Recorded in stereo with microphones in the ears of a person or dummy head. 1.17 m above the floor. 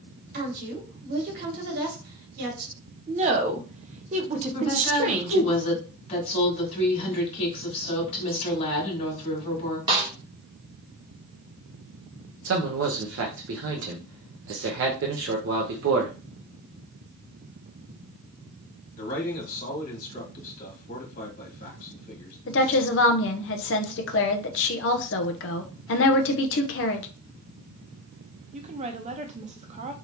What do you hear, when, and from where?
0.3 s a woman speaking: 45° right (ahead or behind), 1.9 m
3.1 s a woman speaking: 40° right (ahead or behind), 0.6 m
4.5 s a woman speaking: 45° left (ahead or behind), 2.0 m
9.9 s a snare drum: 20° right (ahead or behind), 1.1 m
12.4 s a man speaking: 65° right (ahead or behind), 0.7 m
19.0 s a man speaking: 50° left (ahead or behind), 2 m
22.5 s a woman speaking: 55° left (ahead or behind), 0.7 m
28.5 s a woman speaking: 40° right (ahead or behind), 0.8 m